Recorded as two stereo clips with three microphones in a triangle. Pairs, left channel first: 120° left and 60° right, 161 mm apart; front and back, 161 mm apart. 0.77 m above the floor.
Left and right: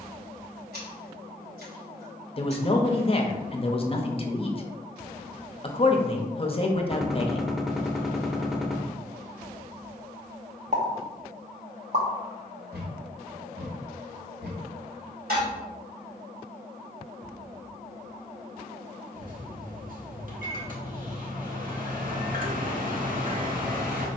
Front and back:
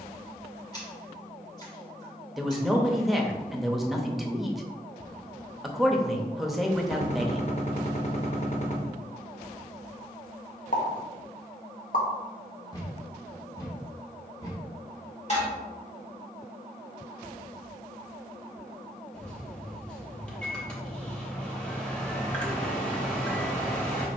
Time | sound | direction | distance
0.7 | a splash | 65° right | 1.9 m
2.4 | a man speaking | 90° left | 0.7 m
6.9 | a gunshot | 30° left | 0.6 m
10.7 | a pop | 20° right | 1.1 m
12.7 | a thud | 70° right | 1.3 m
15.3 | dishes clattering | 45° right | 1.8 m
19.1 | a microwave | 85° right | 1.2 m